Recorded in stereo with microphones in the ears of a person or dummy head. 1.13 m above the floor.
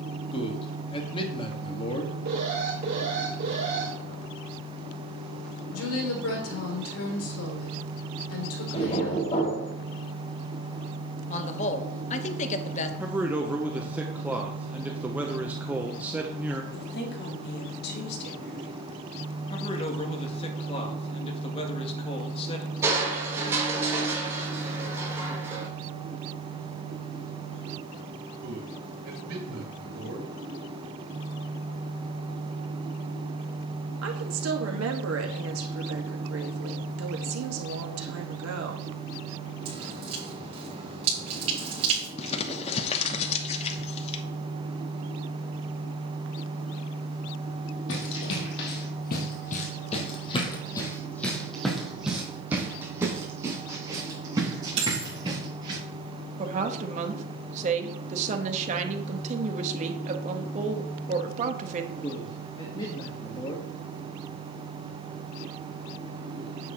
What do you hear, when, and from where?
0.3 s a man speaking: 30° left (ahead or behind), 1.8 m
2.2 s an alarm: 45° right (ahead or behind), 2.5 m
5.7 s a woman speaking: 85° left, 3.5 m
8.7 s knocking: 30° left (ahead or behind), 2 m
11.3 s a man speaking: 40° left (ahead or behind), 1.2 m
13.0 s a man speaking: 10° right (ahead or behind), 0.8 m
16.7 s a woman speaking: 60° left (ahead or behind), 3 m
19.5 s a man speaking: 30° left (ahead or behind), 2 m
22.8 s crushing: 15° right (ahead or behind), 4 m
28.4 s a man speaking: 80° right, 3.5 m
34.0 s a woman speaking: 70° right (ahead or behind), 1.8 m
39.6 s dripping: 35° right (ahead or behind), 5 m
42.2 s crumpling: 30° left (ahead or behind), 0.9 m
47.9 s running footsteps: 65° left (ahead or behind), 3 m; by 55.8 s 25° right (ahead or behind), 6 m
54.8 s a dropped coin: 35° right (ahead or behind), 6.5 m
56.4 s a woman speaking: 40° right (ahead or behind), 1.4 m
62.0 s a man speaking: 20° left (ahead or behind), 1.6 m